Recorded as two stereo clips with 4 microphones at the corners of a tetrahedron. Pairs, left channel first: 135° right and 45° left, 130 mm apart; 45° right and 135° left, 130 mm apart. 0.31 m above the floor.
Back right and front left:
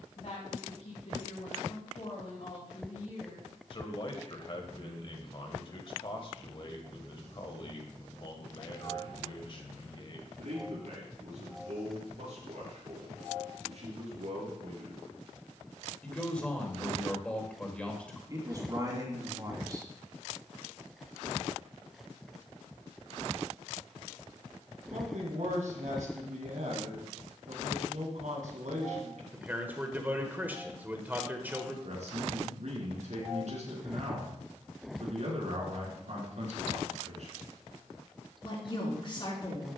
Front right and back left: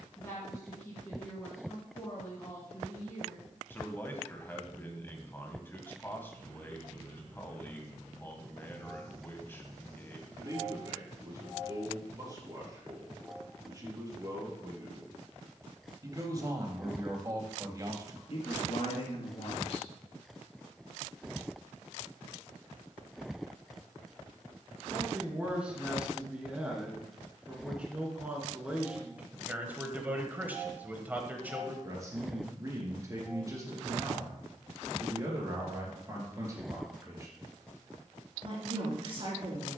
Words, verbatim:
that was to keep the dear ones from quarreling all through the year. So Leicester has been inclined to expostulate with his colleague on the manner in which it named the bank was an old musquash hole, which he was well acquainted with. He goes on with your fault for yonder. He was riding once. Something worse has to be added, for which no consolation. Parents were devoted Christians who had taught their children. Dressing and reading take me just an hour. For the other hour, I can find plenty of occupation. My yokes are old.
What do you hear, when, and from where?
0.2 s a woman speaking: 115° right, 2.5 m
3.7 s a man speaking: 110° right, 1.4 m
10.4 s a man speaking: 75° left, 5 m
16.0 s a man speaking: 150° left, 1.7 m
18.3 s a man speaking: 15° right, 3 m
24.9 s a man speaking: 55° left, 2.5 m
29.3 s a man speaking: 90° left, 1.2 m
31.8 s a man speaking: 70° left, 4 m
38.4 s a woman speaking: straight behind, 4 m